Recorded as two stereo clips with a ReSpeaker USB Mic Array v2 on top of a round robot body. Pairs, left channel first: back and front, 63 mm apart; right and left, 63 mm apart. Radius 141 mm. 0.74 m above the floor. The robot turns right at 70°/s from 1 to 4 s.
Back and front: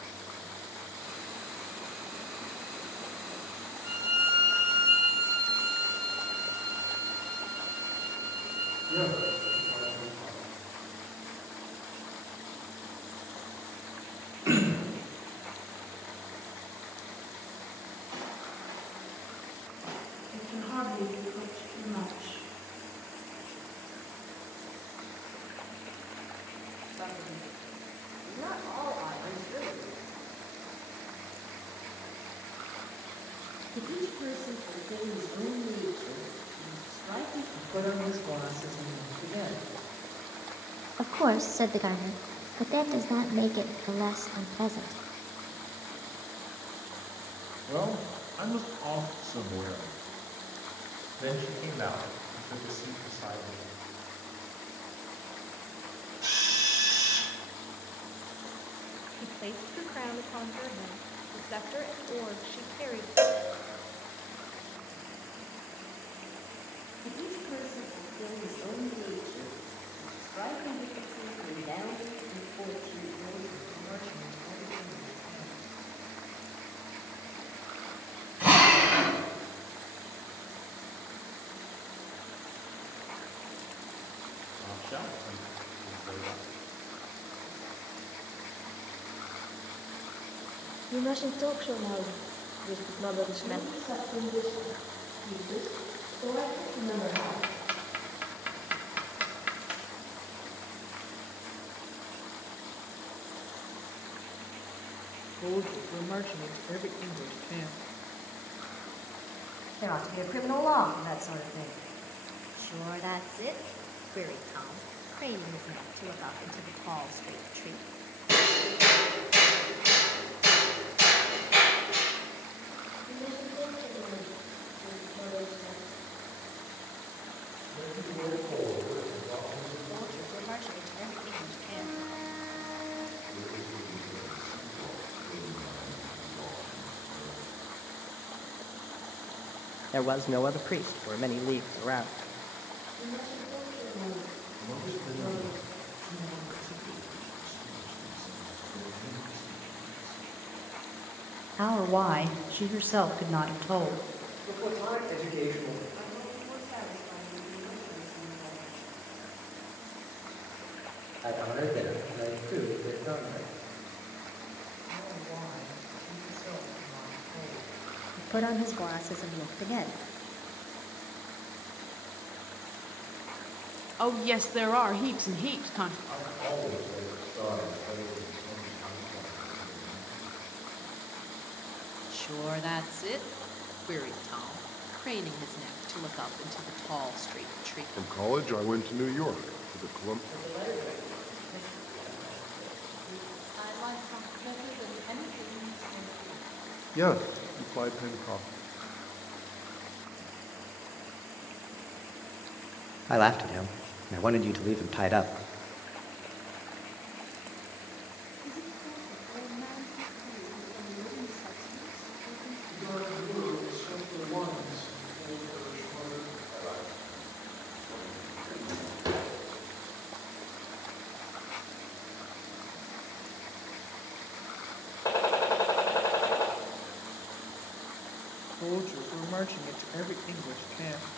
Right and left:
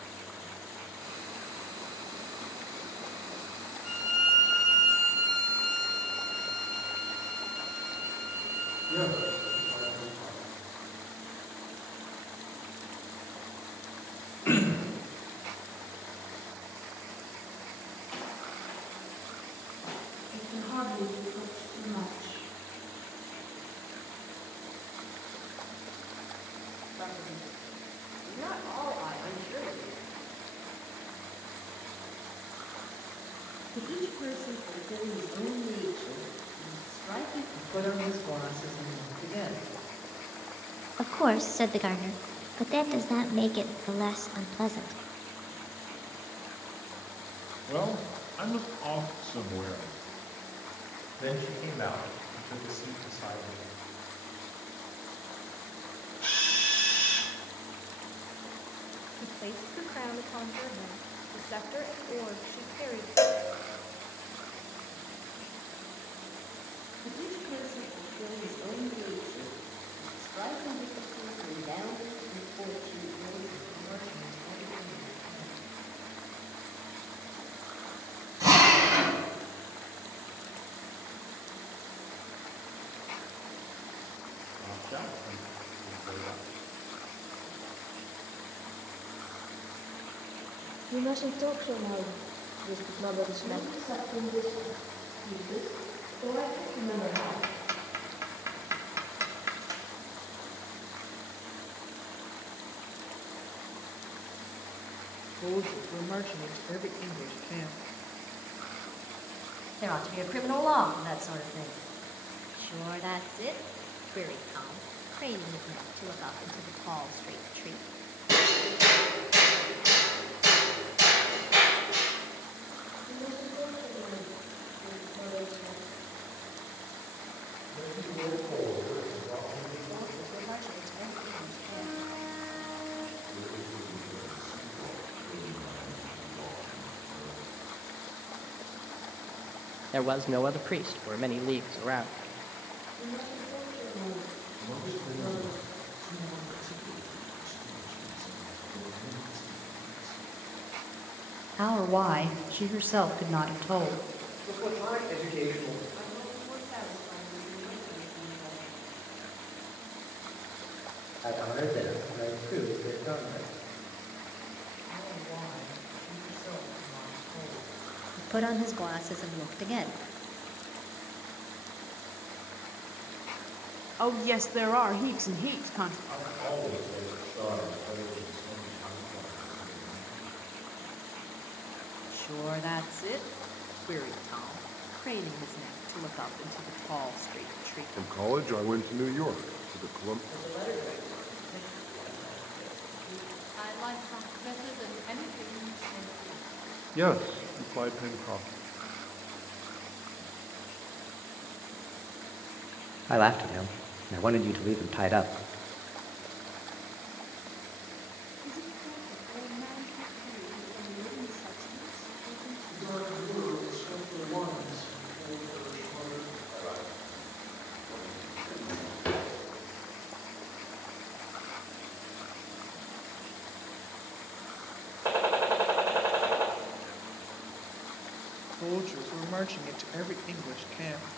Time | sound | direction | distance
3.8 | a violin | 40° left | 4 m
8.9 | a man speaking | 35° left | 3 m
14.4 | throat clearing | 35° right | 1.4 m
18.0 | footsteps | 5° right | 1.4 m
20.3 | a woman speaking | 75° left | 5.5 m
27.0 | a man speaking | 30° left | 2.5 m
33.8 | a woman speaking | 10° right | 1.3 m
37.5 | a woman speaking | 20° right | 3 m
41.0 | a woman speaking | 5° right | 0.8 m
47.7 | a man speaking | 20° right | 1.6 m
51.2 | a man speaking | 45° right | 2 m
56.2 | a drill | 20° right | 3 m
59.2 | a woman speaking | 125° right | 0.9 m
63.2 | a cowbell | 50° right | 0.8 m
67.0 | a woman speaking | 125° left | 2 m
73.2 | a woman speaking | 100° left | 2.5 m
78.4 | a drill | 60° left | 3.5 m
84.6 | a man speaking | 70° left | 1.3 m
90.9 | a woman speaking | 80° left | 1.0 m
93.4 | a woman speaking | 55° left | 4 m
97.2 | ticking | 60° left | 1.2 m
99.6 | crushing | 70° left | 1.8 m
105.4 | a woman speaking | 140° right | 1.0 m
109.8 | a woman speaking | 175° right | 1.4 m
112.5 | a woman speaking | 35° left | 1.0 m
118.3 | hammering | 50° left | 6.5 m
123.1 | a woman speaking | 75° left | 4 m
127.7 | a man speaking | 20° left | 4.5 m
129.9 | a woman speaking | 85° left | 1.5 m
131.7 | a flute | 45° left | 6 m
133.2 | a man speaking | 60° left | 6 m
139.9 | a man speaking | 155° left | 0.6 m
143.0 | a woman speaking | 45° right | 2.5 m
144.6 | a man speaking | 50° left | 4 m
151.6 | a woman speaking | 45° left | 1.1 m
154.4 | a man speaking | 25° left | 3.5 m
155.9 | a woman speaking | 15° left | 4 m
161.2 | a man speaking | 30° right | 2.5 m
164.9 | a woman speaking | 35° right | 3 m
168.2 | a woman speaking | 175° left | 0.9 m
174.0 | a woman speaking | 60° left | 0.8 m
176.1 | a man speaking | 60° left | 4.5 m
182.1 | a woman speaking | 100° right | 0.8 m
188.0 | a man speaking | 115° left | 0.7 m
190.3 | a man speaking | 35° right | 2.5 m
193.6 | a woman speaking | 5° right | 1.7 m
196.9 | a man speaking | 150° left | 0.7 m
203.1 | a man speaking | 85° left | 0.7 m
208.4 | a woman speaking | 125° left | 1.9 m
212.7 | a woman speaking | 70° left | 5 m
216.5 | a man speaking | 25° left | 5 m
218.5 | a drawer | 20° right | 1.4 m
225.1 | a gunshot | 140° left | 1.8 m
228.6 | a woman speaking | straight behind | 0.8 m